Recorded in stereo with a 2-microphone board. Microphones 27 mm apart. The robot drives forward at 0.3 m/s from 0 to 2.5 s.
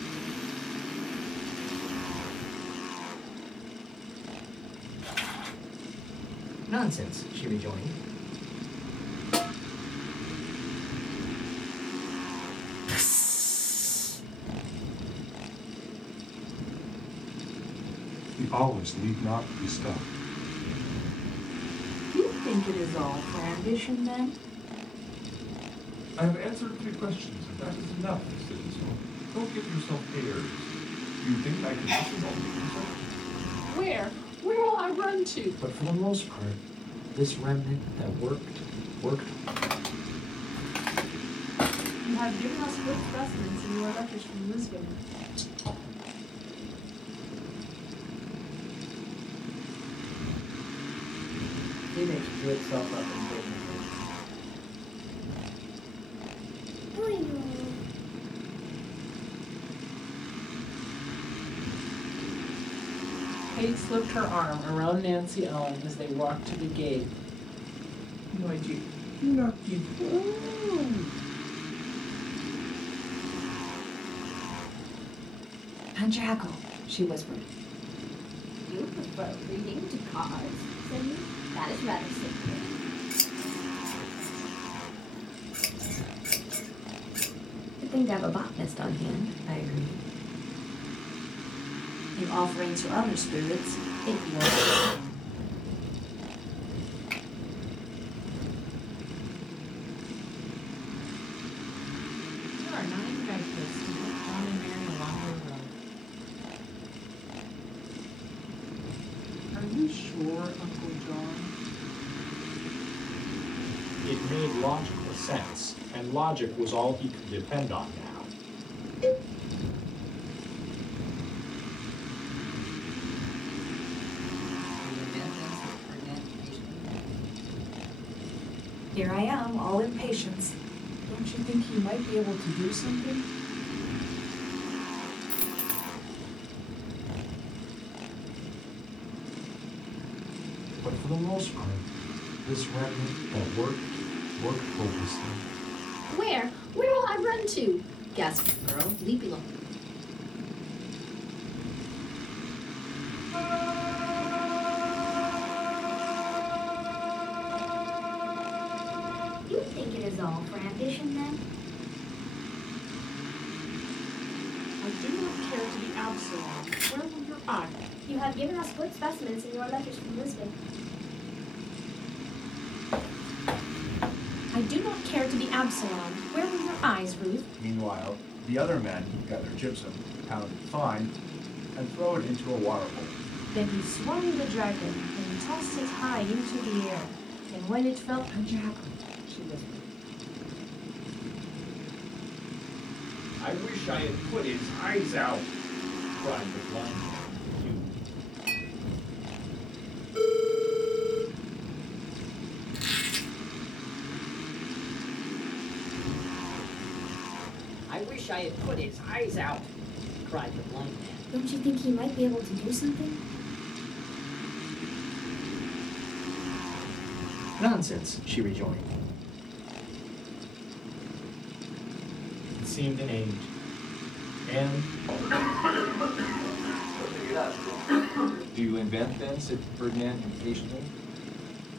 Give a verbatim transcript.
Nonsense, she rejoined. The olives need not be stopped. Do you think it is all for ambition, then? I have answered three questions, and that is enough, citizen. Don't give yourself airs. You think I can listen all the Where? Where will I run to? But for the most part, this remnant that worked, worked. You have given us good specimens in your letters from Lisbon. Phoenix drew itself up indignantly. Kate slipped her arm around Nancy Ellen as they walked to the gate. Luigi, not you. Panchaco, she whispered. You prefer reading to cards, said you? That is rather simple. Good thing to have a botanist on hand, I agree. In offering to other spirits, it was. There are nine guideposts to get John and Mary along the road. Are you sure, Uncle John? It made logical sense, and logic was all he could depend on now. Here I am, all impatience. Don't you think he might be able to do something? But for the most part, this remnant that worked, worked hopelessly. Where? Where will I run to? Gasped the girl, leaping up. You think it is all for ambition, then? I do not care to be Absalom. Where will your eye? You have given us good specimens in your letters from Lisbon. I do not care to be Absalom. Where were your eyes, Ruth? Meanwhile, the other men gather gypsum, pound it fine, and throw it into a water hole. Then he swung the dragon and tossed it high into the air. And when it fell, Panchaco, she whispered. I wish I had put his eyes out, cried the blind man. I wish I had put his eyes out, cried the blind man. Don't you think he might be able to do something? Nonsense, she rejoined. It seemed an age. And... Do you invent then, said Ferdinand impatiently?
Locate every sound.
5.0 s a splash: centre (ahead or behind), 1.9 m
6.7 s a man speaking: 30° right (ahead or behind), 2 m
9.3 s a snare drum: 20° left (ahead or behind), 0.7 m
12.9 s a hiss: 25° left (ahead or behind), 1.8 m
18.4 s a man speaking: 25° left (ahead or behind), 1.6 m
22.1 s a woman speaking: 10° left (ahead or behind), 1.3 m
26.2 s a man speaking: 20° right (ahead or behind), 1.9 m
31.9 s a sneeze: 30° right (ahead or behind), 1.4 m
33.7 s a woman speaking: 30° left (ahead or behind), 1.2 m
35.6 s a man speaking: 35° right (ahead or behind), 1.6 m
39.5 s footsteps: 25° left (ahead or behind), 1.7 m; by 41.9 s 75° left (ahead or behind), 0.7 m
42.0 s a woman speaking: 10° right (ahead or behind), 2.0 m
45.4 s a gunshot: 35° left (ahead or behind), 1.2 m
51.8 s a man speaking: 15° right (ahead or behind), 1.8 m
56.9 s a child speaking: 35° right (ahead or behind), 1.8 m
63.6 s a woman speaking: 5° right (ahead or behind), 1.2 m
68.3 s a woman speaking: 30° right (ahead or behind), 1.5 m
70.0 s a cat meowing: 60° right (ahead or behind), 0.6 m
76.0 s a woman speaking: 10° right (ahead or behind), 1.0 m
78.7 s a woman speaking: 20° right (ahead or behind), 1.6 m
82.5 s scissors: 25° left (ahead or behind), 1.2 m
87.8 s a woman speaking: 25° left (ahead or behind), 1.2 m
92.2 s a woman speaking: 10° right (ahead or behind), 1.5 m
94.4 s breathing: centre (ahead or behind), 1.0 m
97.1 s a finger snap: 30° left (ahead or behind), 1.5 m
102.6 s a woman speaking: 20° left (ahead or behind), 1.5 m
109.5 s a woman speaking: 25° left (ahead or behind), 1.4 m
114.0 s a man speaking: 20° right (ahead or behind), 1.9 m
119.0 s a cowbell: 35° right (ahead or behind), 1.9 m
124.8 s a man speaking: 5° right (ahead or behind), 1.7 m
128.9 s a woman speaking: 35° right (ahead or behind), 1.7 m
131.1 s a woman speaking: 30° left (ahead or behind), 1.0 m
135.3 s a dropped coin: 55° right (ahead or behind), 0.6 m
140.8 s a man speaking: 30° right (ahead or behind), 2 m
146.1 s a woman speaking: 15° left (ahead or behind), 1.3 m
148.4 s a dropped coin: 40° right (ahead or behind), 0.6 m
153.3 s a violin: 20° left (ahead or behind), 1.4 m
159.5 s a woman speaking: 25° right (ahead or behind), 2 m
164.8 s a woman speaking: 15° right (ahead or behind), 1.7 m
166.7 s chopping: 5° right (ahead or behind), 1.3 m
168.1 s a woman speaking: 10° left (ahead or behind), 1.5 m
172.9 s footsteps: 20° left (ahead or behind), 0.6 m; by 174.1 s 45° left (ahead or behind), 1.1 m
174.5 s a woman speaking: 10° left (ahead or behind), 0.9 m
177.6 s a man speaking: 10° left (ahead or behind), 0.9 m
183.5 s a woman speaking: 15° left (ahead or behind), 2 m
188.3 s a woman speaking: 30° right (ahead or behind), 1.4 m
193.4 s a man speaking: 15° right (ahead or behind), 1.0 m
198.5 s a clink: 35° right (ahead or behind), 1.5 m
200.2 s a phone ringing: 40° right (ahead or behind), 1.2 m
202.7 s a squeak: 15° left (ahead or behind), 0.9 m
207.9 s a man speaking: 20° left (ahead or behind), 1.4 m
211.3 s a woman speaking: 5° right (ahead or behind), 1.1 m
217.6 s a man speaking: 20° right (ahead or behind), 1.3 m
222.6 s a man speaking: 10° left (ahead or behind), 1.6 m
225.1 s a cough: 5° right (ahead or behind), 2.0 m
228.6 s a man speaking: 25° right (ahead or behind), 1.0 m